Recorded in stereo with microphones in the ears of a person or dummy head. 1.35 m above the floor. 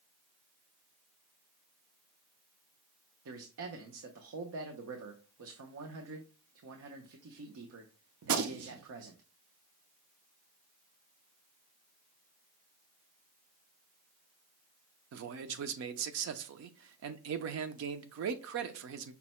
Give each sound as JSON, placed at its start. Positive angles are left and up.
{"t": 3.2, "sound": "a man speaking", "side_deg": -75, "distance_m": 0.7}
{"t": 8.2, "sound": "a gunshot", "side_deg": -80, "distance_m": 0.7}
{"t": 15.1, "sound": "a man speaking", "side_deg": -70, "distance_m": 0.6}